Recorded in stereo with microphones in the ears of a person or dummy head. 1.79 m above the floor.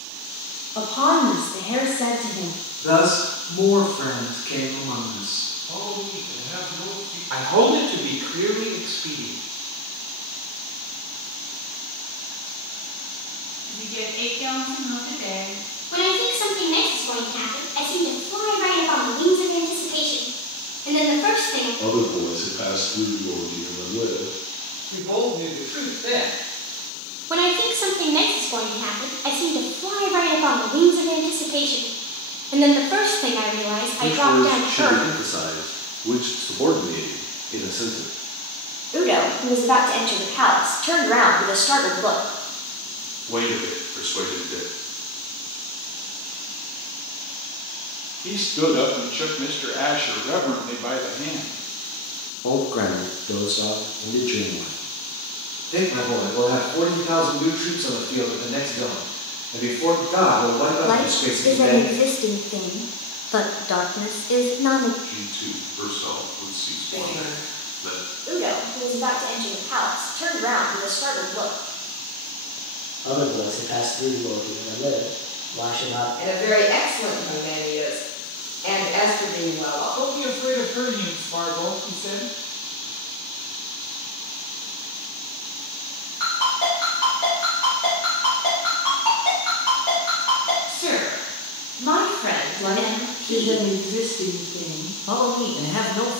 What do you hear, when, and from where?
0.8 s a woman speaking: 30° left (ahead or behind), 1.2 m
2.8 s a woman speaking: 60° left (ahead or behind), 1.3 m
5.7 s a man speaking: 5° right (ahead or behind), 1.6 m
7.3 s a man speaking: 50° right (ahead or behind), 0.5 m
13.7 s a woman speaking: 45° left (ahead or behind), 1.3 m
15.9 s a woman speaking: 35° left (ahead or behind), 1.8 m
21.8 s a man speaking: 35° left (ahead or behind), 1.5 m
24.9 s a woman speaking: 20° right (ahead or behind), 1.1 m
27.3 s a woman speaking: 15° right (ahead or behind), 0.5 m
34.0 s a man speaking: 15° right (ahead or behind), 0.8 m
38.9 s a woman speaking: 5° left (ahead or behind), 1.0 m
43.3 s a man speaking: centre (ahead or behind), 1.7 m
48.2 s a man speaking: 5° left (ahead or behind), 0.8 m
52.4 s a man speaking: 55° left (ahead or behind), 0.5 m
55.7 s a man speaking: 45° left (ahead or behind), 1.5 m
60.8 s a woman speaking: 75° left (ahead or behind), 0.5 m
65.0 s a man speaking: 55° left (ahead or behind), 1.3 m
66.9 s a woman speaking: 40° left (ahead or behind), 1.8 m
68.3 s a woman speaking: 15° right (ahead or behind), 0.8 m
73.0 s a man speaking: 45° left (ahead or behind), 2.0 m
76.2 s a woman speaking: 40° left (ahead or behind), 1.8 m
79.9 s a man speaking: 80° left, 1.4 m
86.2 s a ringtone: 20° left (ahead or behind), 0.9 m
90.7 s a woman speaking: 45° left (ahead or behind), 1.3 m
92.6 s a woman speaking: 25° left (ahead or behind), 1.1 m
95.1 s a man speaking: 65° left (ahead or behind), 0.6 m